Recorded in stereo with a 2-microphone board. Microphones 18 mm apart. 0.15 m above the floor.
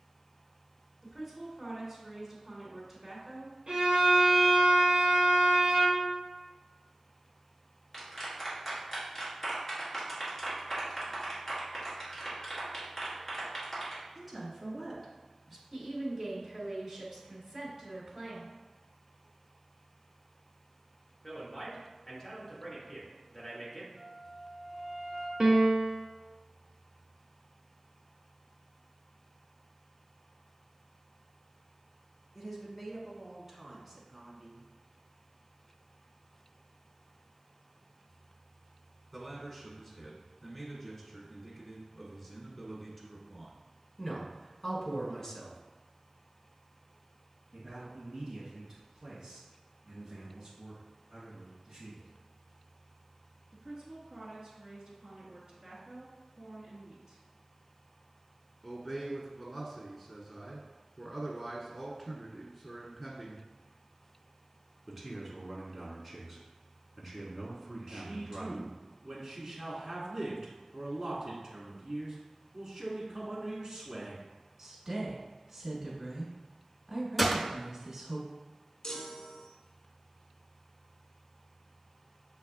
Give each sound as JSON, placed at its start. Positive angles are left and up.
{"t": 1.0, "sound": "a woman speaking", "side_deg": -20, "distance_m": 1.7}
{"t": 3.7, "sound": "a violin", "side_deg": -65, "distance_m": 1.6}
{"t": 7.9, "sound": "a clap", "side_deg": 10, "distance_m": 1.9}
{"t": 14.2, "sound": "a woman speaking", "side_deg": -15, "distance_m": 1.9}
{"t": 15.7, "sound": "a woman speaking", "side_deg": -25, "distance_m": 1.7}
{"t": 21.2, "sound": "a man speaking", "side_deg": 15, "distance_m": 2.0}
{"t": 24.0, "sound": "a flute", "side_deg": 5, "distance_m": 1.0}
{"t": 25.4, "sound": "a piano", "side_deg": -40, "distance_m": 0.8}
{"t": 32.4, "sound": "a woman speaking", "side_deg": -20, "distance_m": 1.3}
{"t": 39.1, "sound": "a man speaking", "side_deg": 0, "distance_m": 1.4}
{"t": 44.0, "sound": "a man speaking", "side_deg": 20, "distance_m": 1.5}
{"t": 47.5, "sound": "a man speaking", "side_deg": -25, "distance_m": 1.8}
{"t": 53.5, "sound": "a woman speaking", "side_deg": -40, "distance_m": 1.8}
{"t": 58.6, "sound": "a man speaking", "side_deg": 5, "distance_m": 1.3}
{"t": 64.9, "sound": "a man speaking", "side_deg": -10, "distance_m": 1.3}
{"t": 67.9, "sound": "a man speaking", "side_deg": -40, "distance_m": 1.3}
{"t": 74.6, "sound": "a woman speaking", "side_deg": -20, "distance_m": 1.5}
{"t": 77.2, "sound": "a gunshot", "side_deg": -5, "distance_m": 0.7}
{"t": 78.8, "sound": "a chime", "side_deg": 35, "distance_m": 0.6}